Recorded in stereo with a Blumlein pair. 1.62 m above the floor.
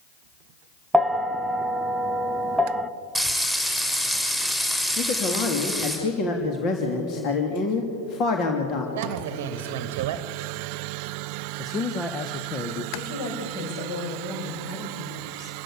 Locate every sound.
0.9 s a bell: 5° right, 1.0 m
3.1 s frying: 5° left, 6 m
5.0 s a man speaking: 35° left, 3 m
8.9 s a woman speaking: 45° right, 1.3 m
11.6 s a man speaking: 20° left, 1.4 m
12.9 s a woman speaking: 35° left, 6.5 m